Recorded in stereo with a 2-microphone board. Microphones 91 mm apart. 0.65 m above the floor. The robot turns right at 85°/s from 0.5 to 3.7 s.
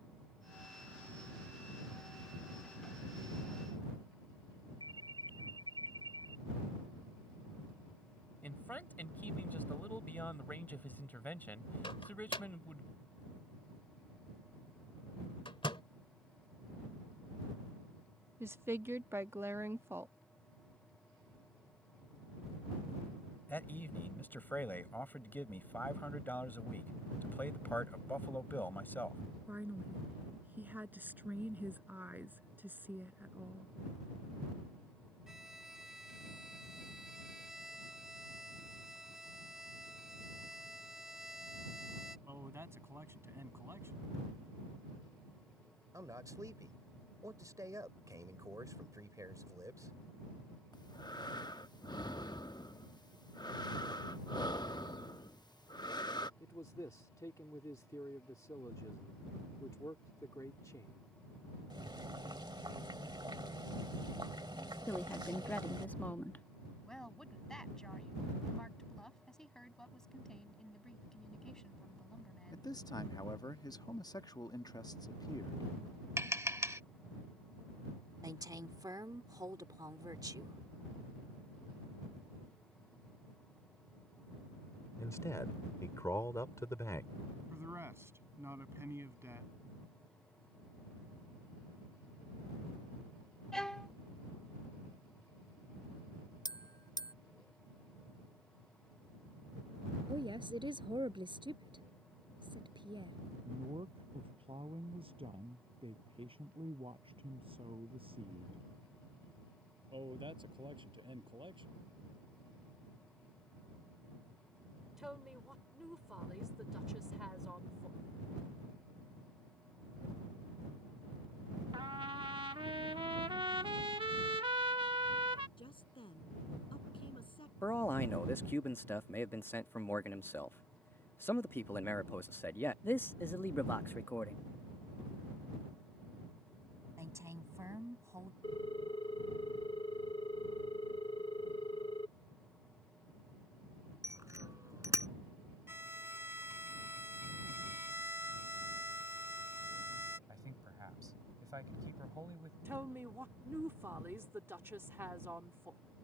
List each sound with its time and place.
4.8 s an alarm: 55° right (ahead or behind)
8.4 s a man speaking: 20° left (ahead or behind)
11.8 s a microwave: 70° left (ahead or behind)
18.4 s a woman speaking: 25° right (ahead or behind)
23.5 s a man speaking: 20° left (ahead or behind)
29.5 s a woman speaking: 20° right (ahead or behind)
35.3 s a violin: 5° right (ahead or behind)
42.3 s a man speaking: 30° right (ahead or behind)
45.9 s a man speaking: 35° right (ahead or behind)
50.7 s breathing: 50° left (ahead or behind)
56.4 s a man speaking: 35° left (ahead or behind)
61.7 s boiling: 55° right (ahead or behind)
64.9 s a woman speaking: 20° left (ahead or behind)
66.8 s a woman speaking: 5° left (ahead or behind)
72.5 s a man speaking: 45° left (ahead or behind)
76.2 s tapping: 30° right (ahead or behind)
78.2 s a woman speaking: 40° right (ahead or behind)
85.0 s a man speaking: 35° left (ahead or behind)
87.5 s a man speaking: 30° right (ahead or behind)
93.5 s a violin: 5° left (ahead or behind)
96.5 s a bell: 50° left (ahead or behind)
100.1 s a woman speaking: 55° right (ahead or behind)
103.5 s a woman speaking: 75° right (ahead or behind)
109.9 s a man speaking: 60° right (ahead or behind)
115.0 s a woman speaking: 5° right (ahead or behind)
121.7 s a trumpet: 60° right (ahead or behind)
125.6 s a woman speaking: 65° left (ahead or behind)
127.6 s a man speaking: 25° left (ahead or behind)
132.8 s a man speaking: 25° left (ahead or behind)
136.9 s a woman speaking: 30° right (ahead or behind)
138.4 s a ringtone: 65° left (ahead or behind)
144.0 s a bicycle bell: 35° right (ahead or behind)
145.7 s a violin: 25° right (ahead or behind)
150.3 s a man speaking: 40° right (ahead or behind)
152.7 s a woman speaking: 25° right (ahead or behind)